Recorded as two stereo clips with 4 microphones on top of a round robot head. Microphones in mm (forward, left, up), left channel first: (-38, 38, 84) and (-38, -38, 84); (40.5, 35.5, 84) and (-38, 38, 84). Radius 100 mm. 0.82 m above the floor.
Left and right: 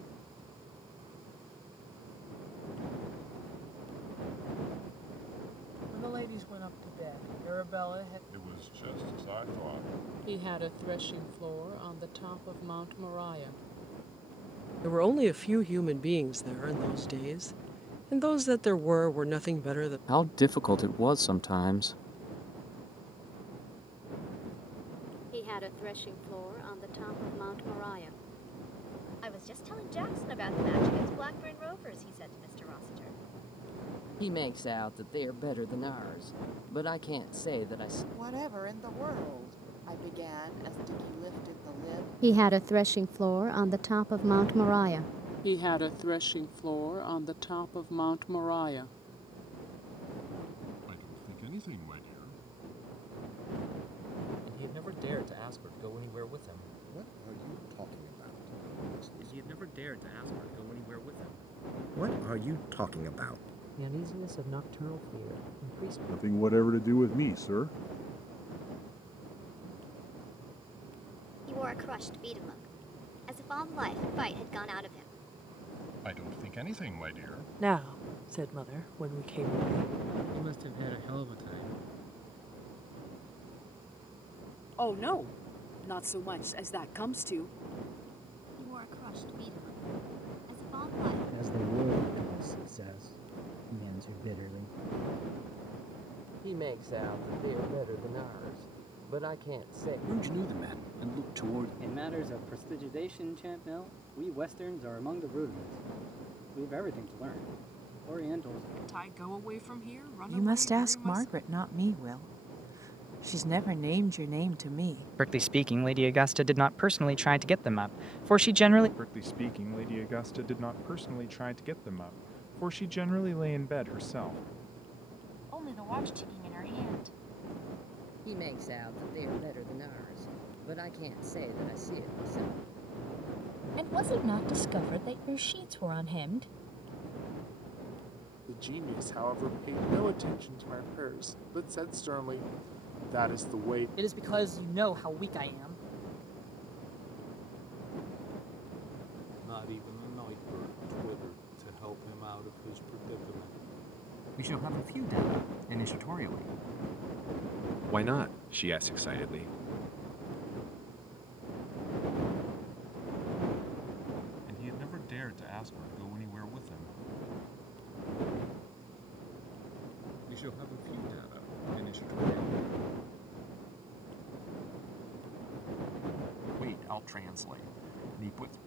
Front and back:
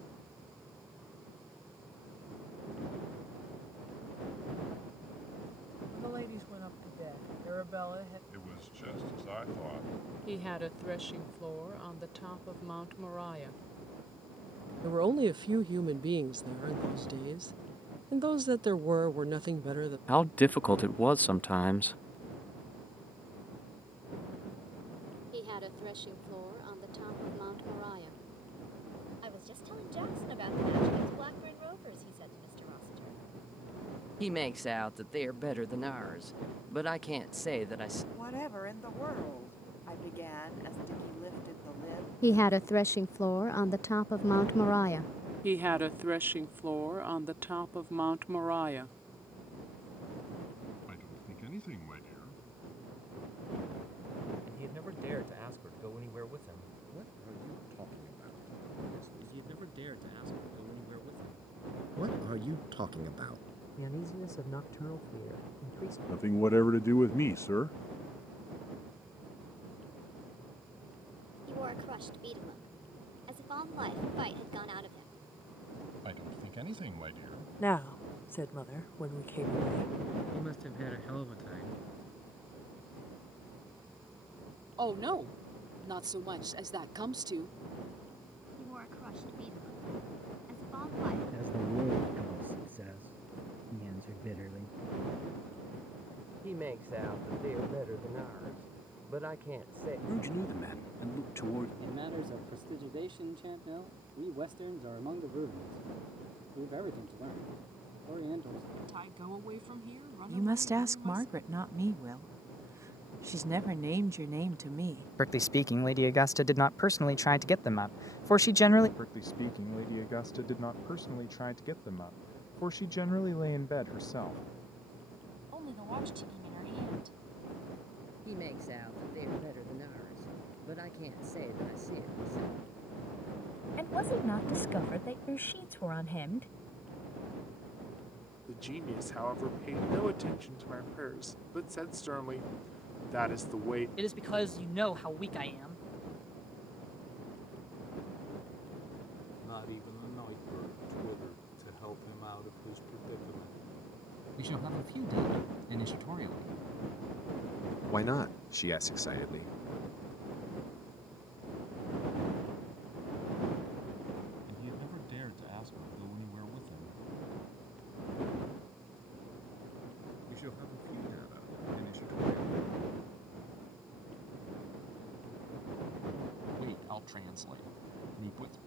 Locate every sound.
5.9 s a woman speaking: 125° right
8.3 s a man speaking: 90° right
10.3 s a woman speaking: 95° right
14.8 s a woman speaking: 175° right
20.1 s a man speaking: 65° left
25.3 s a woman speaking: 160° left
29.2 s a woman speaking: 170° left
34.2 s a woman speaking: 85° left
38.1 s a woman speaking: 65° right
42.2 s a woman speaking: 50° right
45.4 s a woman speaking: 115° left
50.9 s a man speaking: 80° right
54.4 s a man speaking: 115° right
56.9 s a man speaking: 120° right
59.2 s a man speaking: 160° right
62.0 s a man speaking: 150° right
63.8 s a man speaking: 60° right
66.1 s a man speaking: 50° left
71.5 s a woman speaking: 170° right
76.0 s a man speaking: 170° right
77.6 s a woman speaking: 30° right
80.3 s a man speaking: 85° right
84.8 s a woman speaking: 150° left
88.6 s a woman speaking: 100° right
91.3 s a man speaking: 110° right
96.4 s a woman speaking: 110° right
100.1 s a man speaking: 55° right
101.8 s a man speaking: 165° right
108.8 s a woman speaking: straight behind
110.3 s a woman speaking: 130° right
115.2 s a man speaking: 15° right
119.0 s a man speaking: straight ahead
125.5 s a woman speaking: 165° right
128.2 s a woman speaking: 130° right
133.8 s a woman speaking: 70° right
138.5 s a man speaking: 90° right
144.0 s a man speaking: 85° right
149.4 s a man speaking: 50° right
154.4 s a man speaking: 145° right
157.9 s a man speaking: 30° right
164.5 s a man speaking: 175° right
170.3 s a man speaking: 125° right
176.6 s a man speaking: 145° right